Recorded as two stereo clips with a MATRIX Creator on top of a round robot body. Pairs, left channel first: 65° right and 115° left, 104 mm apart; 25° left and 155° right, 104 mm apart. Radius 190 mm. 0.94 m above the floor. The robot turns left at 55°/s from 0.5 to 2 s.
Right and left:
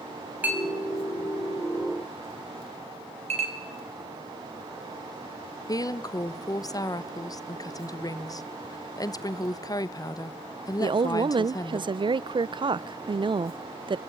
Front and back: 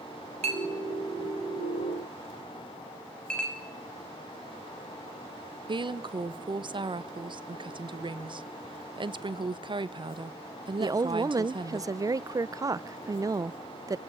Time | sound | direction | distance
0.4 | a clink | 170° right | 4.5 m
5.7 | a woman speaking | 120° right | 1.2 m
10.8 | a woman speaking | 150° left | 0.6 m